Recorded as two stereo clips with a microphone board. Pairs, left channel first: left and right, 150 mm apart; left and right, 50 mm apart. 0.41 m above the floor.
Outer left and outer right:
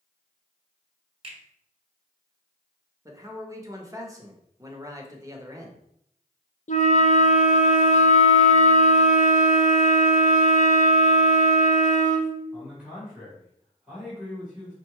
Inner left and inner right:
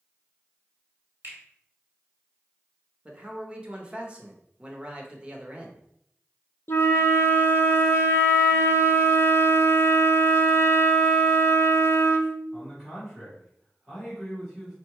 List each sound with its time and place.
1.2 s a finger snap: 40° right (ahead or behind), 1.6 m
3.0 s a man speaking: 20° right (ahead or behind), 0.8 m
6.7 s a flute: 55° left (ahead or behind), 0.6 m
12.5 s a man speaking: 5° right (ahead or behind), 1.8 m